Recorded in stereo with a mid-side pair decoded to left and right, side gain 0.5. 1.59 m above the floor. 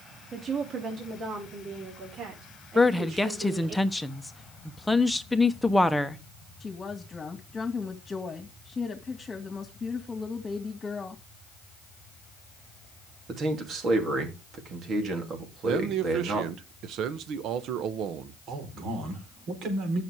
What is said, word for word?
The jewel prevented Madame from being a coquette. Bert had guessed his intentions and plunged beneath the water. She was drunk, drunken with joy. She had a picture of the most beautiful little baby girl. The taint of slavery, the contagion of a plague. Then the officiant ascends the altar alone. All gone? What can that mean?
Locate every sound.
0.3 s a woman speaking: 45° right, 2.5 m; by 3.8 s 50° right, 5 m
2.8 s a woman speaking: 5° left, 1.3 m
6.6 s a woman speaking: 25° left, 2.5 m
13.3 s a man speaking: 55° right, 3.5 m
15.6 s a man speaking: 70° right, 1.3 m
18.5 s a man speaking: 65° right, 4.5 m